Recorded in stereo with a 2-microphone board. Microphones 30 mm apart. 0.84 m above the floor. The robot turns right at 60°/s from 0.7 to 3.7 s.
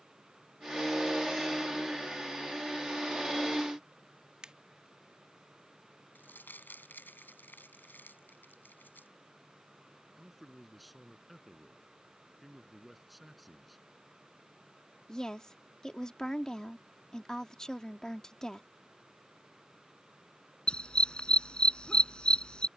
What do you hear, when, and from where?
4.4 s a finger snap: 25° right (ahead or behind)
6.2 s crumpling: 85° left
10.2 s a man speaking: centre (ahead or behind)
15.1 s a woman speaking: 20° left (ahead or behind)
20.7 s a dog barking: 30° left (ahead or behind)